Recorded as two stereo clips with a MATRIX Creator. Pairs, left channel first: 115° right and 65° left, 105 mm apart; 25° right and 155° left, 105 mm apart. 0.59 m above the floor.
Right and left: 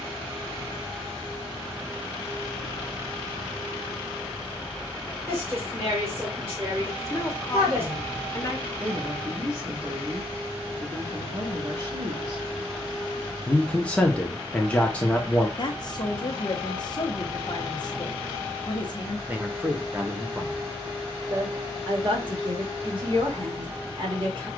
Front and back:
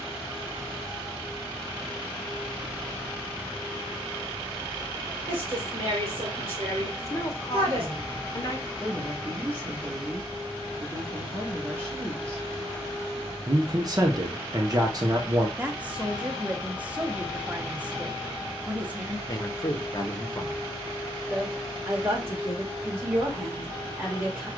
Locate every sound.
5.3 s a woman speaking: 135° left, 1.7 m
6.9 s a woman speaking: 65° right, 1.1 m
8.8 s a woman speaking: 105° left, 1.7 m
13.5 s a man speaking: 175° left, 0.8 m
15.6 s a woman speaking: 130° right, 0.9 m
19.3 s a man speaking: 5° left, 0.9 m
21.3 s a woman speaking: 95° left, 1.8 m